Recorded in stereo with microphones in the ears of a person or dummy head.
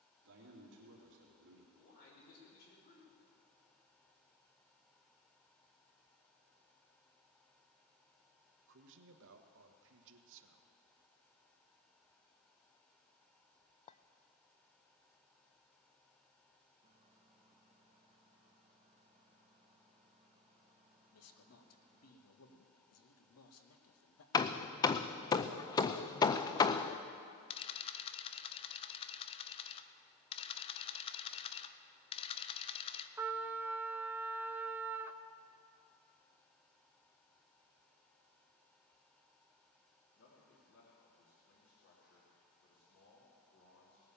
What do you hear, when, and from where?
0.2 s a man speaking: 65° right (ahead or behind), 2.5 m
1.8 s a man speaking: 55° left (ahead or behind), 6 m
8.7 s a man speaking: 70° right (ahead or behind), 1.4 m
13.9 s a clink: 40° left (ahead or behind), 0.5 m
16.8 s a microwave: 30° right (ahead or behind), 1.1 m
21.1 s a man speaking: 80° left, 1.8 m
24.3 s hammering: 20° left (ahead or behind), 0.5 m
27.5 s a camera shutter: 30° left (ahead or behind), 0.8 m
33.2 s a trumpet: 10° right (ahead or behind), 0.6 m
40.1 s a man speaking: 60° left (ahead or behind), 3 m